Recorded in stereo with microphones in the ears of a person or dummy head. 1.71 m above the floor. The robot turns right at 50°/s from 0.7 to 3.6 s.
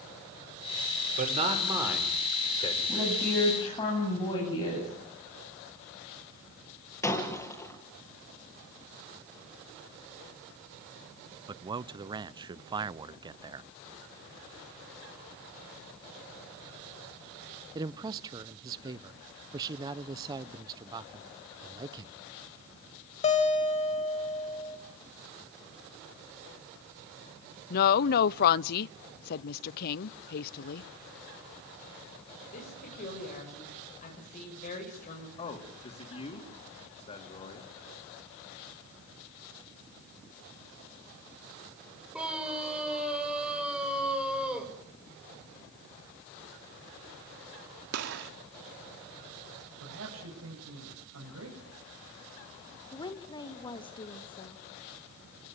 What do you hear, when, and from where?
1.2 s a man speaking: 45° right, 6 m; by 2.8 s 35° left, 6 m
2.9 s a woman speaking: 10° right, 9.5 m; by 4.9 s 25° left, 9.5 m
7.0 s breaking glass: 15° left (ahead or behind), 4.5 m
11.5 s a man speaking: 25° right (ahead or behind), 0.7 m
17.8 s a man speaking: 20° right (ahead or behind), 0.9 m
23.2 s a guitar: 35° left (ahead or behind), 5 m
27.7 s a woman speaking: 55° left (ahead or behind), 0.8 m
32.5 s a woman speaking: 45° left (ahead or behind), 7.5 m
35.4 s a man speaking: 30° left (ahead or behind), 4.5 m
42.1 s a scream: 5° right (ahead or behind), 9 m
47.9 s a gunshot: 65° right (ahead or behind), 2.5 m
49.8 s a man speaking: 75° right (ahead or behind), 7.5 m
52.9 s a woman speaking: 25° left (ahead or behind), 2 m